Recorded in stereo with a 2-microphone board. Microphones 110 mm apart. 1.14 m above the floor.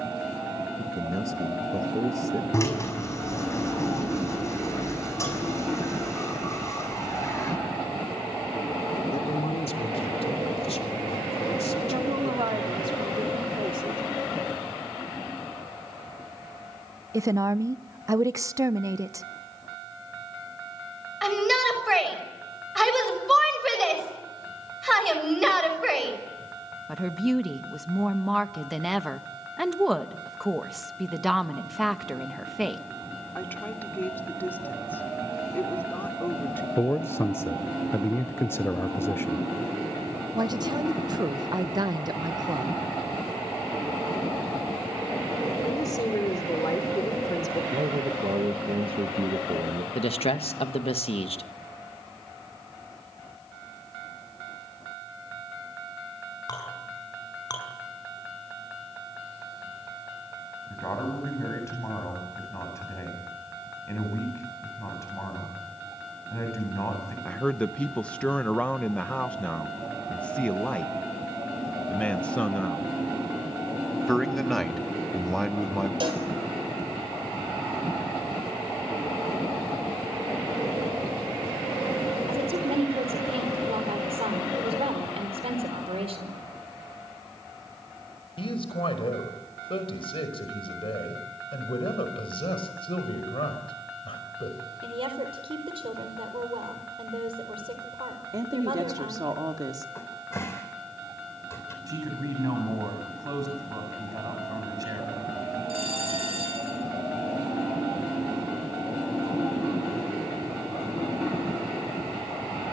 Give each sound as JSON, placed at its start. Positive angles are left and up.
{"t": 0.8, "sound": "a man speaking", "side_deg": -30, "distance_m": 1.6}
{"t": 2.5, "sound": "a drill", "side_deg": 30, "distance_m": 5.0}
{"t": 9.1, "sound": "a man speaking", "side_deg": 75, "distance_m": 2.5}
{"t": 11.9, "sound": "a woman speaking", "side_deg": -50, "distance_m": 2.5}
{"t": 17.1, "sound": "a woman speaking", "side_deg": -30, "distance_m": 0.6}
{"t": 21.2, "sound": "a shout", "side_deg": 0, "distance_m": 6.5}
{"t": 26.9, "sound": "a woman speaking", "side_deg": 0, "distance_m": 1.2}
{"t": 33.4, "sound": "a woman speaking", "side_deg": 20, "distance_m": 2.5}
{"t": 36.8, "sound": "a man speaking", "side_deg": 20, "distance_m": 0.7}
{"t": 40.3, "sound": "a woman speaking", "side_deg": -40, "distance_m": 1.2}
{"t": 45.6, "sound": "a woman speaking", "side_deg": 40, "distance_m": 3.0}
{"t": 47.7, "sound": "a man speaking", "side_deg": -60, "distance_m": 1.2}
{"t": 50.0, "sound": "a man speaking", "side_deg": 70, "distance_m": 1.6}
{"t": 56.5, "sound": "a clink", "side_deg": 40, "distance_m": 6.0}
{"t": 60.7, "sound": "a man speaking", "side_deg": 30, "distance_m": 9.5}
{"t": 67.2, "sound": "a man speaking", "side_deg": 10, "distance_m": 0.6}
{"t": 74.1, "sound": "a man speaking", "side_deg": 0, "distance_m": 1.8}
{"t": 76.0, "sound": "a cowbell", "side_deg": -55, "distance_m": 5.0}
{"t": 82.3, "sound": "a woman speaking", "side_deg": -70, "distance_m": 4.5}
{"t": 88.4, "sound": "a man speaking", "side_deg": 60, "distance_m": 5.5}
{"t": 94.8, "sound": "a woman speaking", "side_deg": -55, "distance_m": 4.5}
{"t": 98.3, "sound": "a woman speaking", "side_deg": -35, "distance_m": 2.5}
{"t": 100.0, "sound": "a cupboard door", "side_deg": 25, "distance_m": 3.5}
{"t": 101.9, "sound": "a man speaking", "side_deg": -35, "distance_m": 6.5}
{"t": 105.7, "sound": "a bell", "side_deg": -70, "distance_m": 9.0}